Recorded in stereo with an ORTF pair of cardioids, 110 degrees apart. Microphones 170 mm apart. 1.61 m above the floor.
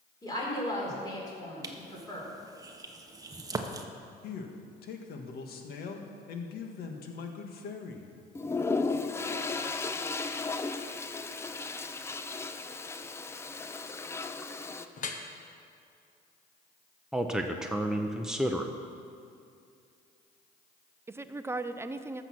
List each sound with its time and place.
0.2 s a woman speaking: 25° left, 4.5 m
1.6 s crushing: 20° right, 1.0 m
4.2 s a man speaking: 70° left, 1.6 m
8.3 s a toilet flushing: 15° left, 0.6 m
15.0 s dripping: 50° left, 1.1 m
17.1 s a man speaking: 5° right, 0.7 m
21.1 s a woman speaking: 15° right, 0.6 m